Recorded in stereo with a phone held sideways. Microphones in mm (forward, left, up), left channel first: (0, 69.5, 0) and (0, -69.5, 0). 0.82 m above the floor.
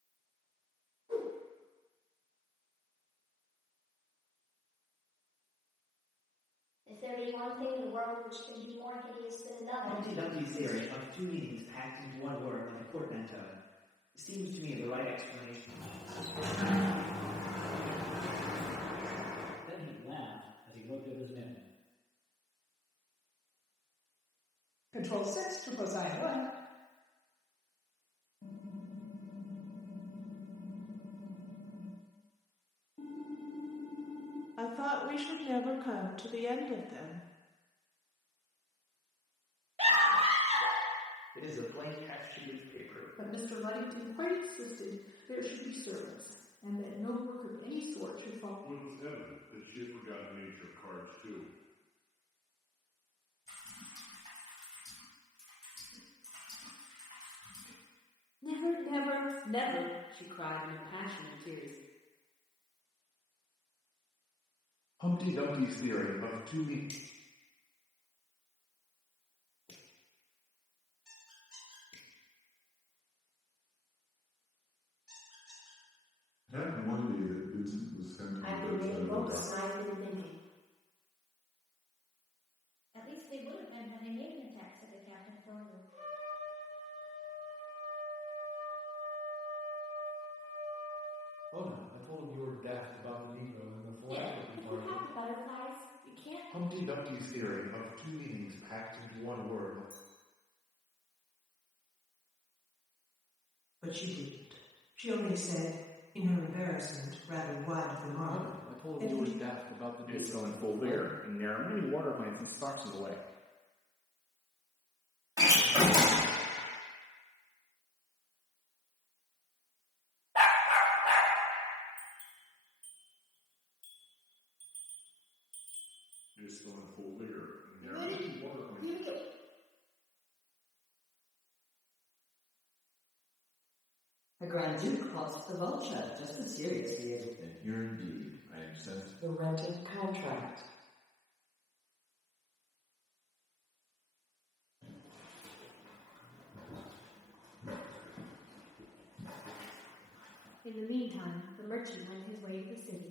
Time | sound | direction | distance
1.1 | a whoosh | 35° right (ahead or behind) | 1.2 m
6.9 | a woman speaking | 50° right (ahead or behind) | 1.7 m
9.8 | a man speaking | 25° right (ahead or behind) | 1.2 m
15.7 | a sliding door | 5° left (ahead or behind) | 1.0 m
19.7 | a man speaking | 15° right (ahead or behind) | 1.9 m
24.9 | a woman speaking | 20° left (ahead or behind) | 0.7 m
28.4 | typing on a keyboard | 75° left (ahead or behind) | 0.8 m
34.6 | a woman speaking | 5° left (ahead or behind) | 0.6 m
39.8 | a scream | 45° right (ahead or behind) | 0.7 m
41.4 | a man speaking | 20° left (ahead or behind) | 0.8 m
43.2 | a woman speaking | 30° left (ahead or behind) | 0.7 m
48.6 | a man speaking | 15° left (ahead or behind) | 1.3 m
53.5 | typing on a keyboard | 45° right (ahead or behind) | 1.9 m
58.4 | a woman speaking | 35° left (ahead or behind) | 0.7 m
65.0 | a man speaking | 30° left (ahead or behind) | 0.6 m
66.9 | a finger snap | 45° left (ahead or behind) | 0.9 m
71.0 | a squeak | 5° right (ahead or behind) | 1.1 m
76.5 | a man speaking | 5° left (ahead or behind) | 1.3 m
78.4 | a woman speaking | 45° right (ahead or behind) | 1.5 m
82.9 | a woman speaking | 40° left (ahead or behind) | 1.0 m
85.9 | a trumpet | 55° right (ahead or behind) | 1.3 m
91.5 | a man speaking | 65° right (ahead or behind) | 0.8 m
94.1 | a woman speaking | 40° left (ahead or behind) | 0.6 m
96.5 | a man speaking | 35° right (ahead or behind) | 0.9 m
99.9 | a clink | 20° right (ahead or behind) | 1.5 m
103.8 | a woman speaking | 15° right (ahead or behind) | 1.3 m
108.3 | a man speaking | 5° left (ahead or behind) | 0.6 m
110.1 | a man speaking | 15° left (ahead or behind) | 0.5 m
115.4 | a door slam | 25° right (ahead or behind) | 1.0 m
120.3 | a dog barking | 55° right (ahead or behind) | 1.3 m
122.0 | a bell | 35° left (ahead or behind) | 0.9 m
126.4 | a man speaking | 45° right (ahead or behind) | 1.0 m
127.8 | a child speaking | 25° right (ahead or behind) | 0.7 m
134.4 | a man speaking | 20° left (ahead or behind) | 1.3 m
137.4 | a man speaking | 15° right (ahead or behind) | 0.8 m
139.2 | a woman speaking | 40° right (ahead or behind) | 0.8 m
144.8 | boiling | 30° right (ahead or behind) | 1.5 m
150.6 | a woman speaking | 25° left (ahead or behind) | 0.6 m